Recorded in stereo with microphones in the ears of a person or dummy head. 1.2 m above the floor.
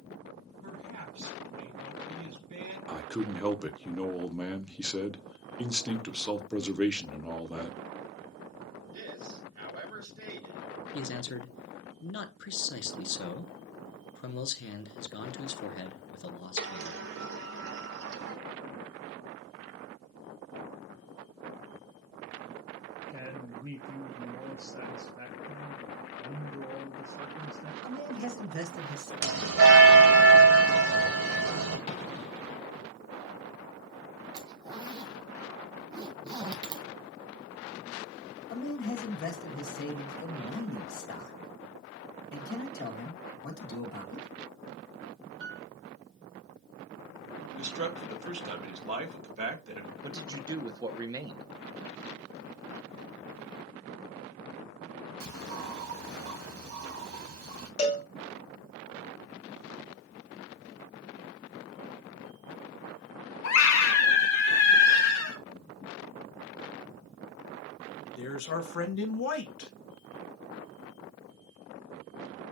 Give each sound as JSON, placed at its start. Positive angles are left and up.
{"t": 0.6, "sound": "a man speaking", "side_deg": -35, "distance_m": 4.5}
{"t": 2.9, "sound": "a man speaking", "side_deg": 0, "distance_m": 0.6}
{"t": 8.9, "sound": "a man speaking", "side_deg": -40, "distance_m": 3.5}
{"t": 10.9, "sound": "a man speaking", "side_deg": 55, "distance_m": 0.8}
{"t": 16.6, "sound": "a sliding door", "side_deg": -55, "distance_m": 0.9}
{"t": 23.1, "sound": "a woman speaking", "side_deg": -10, "distance_m": 0.8}
{"t": 27.8, "sound": "a man speaking", "side_deg": -65, "distance_m": 3.0}
{"t": 29.2, "sound": "a bell", "side_deg": -65, "distance_m": 1.9}
{"t": 31.9, "sound": "an explosion", "side_deg": 40, "distance_m": 0.6}
{"t": 34.3, "sound": "a zipper", "side_deg": -15, "distance_m": 0.6}
{"t": 38.5, "sound": "a man speaking", "side_deg": 55, "distance_m": 1.6}
{"t": 45.4, "sound": "a piano", "side_deg": -75, "distance_m": 1.2}
{"t": 47.5, "sound": "a man speaking", "side_deg": -35, "distance_m": 2.0}
{"t": 50.0, "sound": "a man speaking", "side_deg": -15, "distance_m": 0.7}
{"t": 55.2, "sound": "a bird", "side_deg": -70, "distance_m": 2.5}
{"t": 57.8, "sound": "a cowbell", "side_deg": 30, "distance_m": 1.3}
{"t": 63.4, "sound": "a scream", "side_deg": 75, "distance_m": 0.9}
{"t": 68.2, "sound": "a man speaking", "side_deg": 65, "distance_m": 1.1}